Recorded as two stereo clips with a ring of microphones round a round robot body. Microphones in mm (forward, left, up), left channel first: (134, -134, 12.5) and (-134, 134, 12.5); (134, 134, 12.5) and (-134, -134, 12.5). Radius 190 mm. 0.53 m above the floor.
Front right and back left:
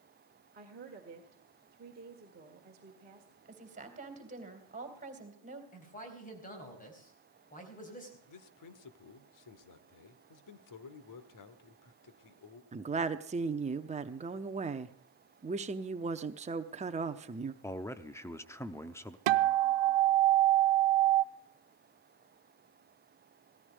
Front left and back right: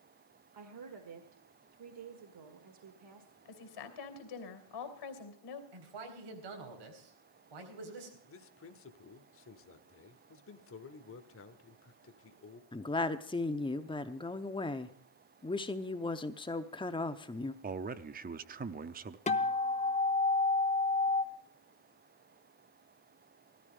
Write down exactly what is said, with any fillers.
I heard of it three days ago as we passed. As he sat down to dinner, all present noted. And why he had done all this, why he was listening. This principle, since that day, has been thoroughly worked out in practically all... I'm glad at seeing you, but I'm going away. Wishing you wasn't so cut off from your... Already she was trembling so that...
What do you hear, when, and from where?
0.5 s a woman speaking: 160° right, 1.8 m
3.5 s a woman speaking: 65° left, 3 m
5.7 s a man speaking: 115° right, 4 m
8.3 s a man speaking: 10° right, 1.3 m
12.7 s a woman speaking: 100° left, 0.7 m
17.6 s a man speaking: 115° right, 0.6 m
19.3 s a guitar: 120° left, 0.7 m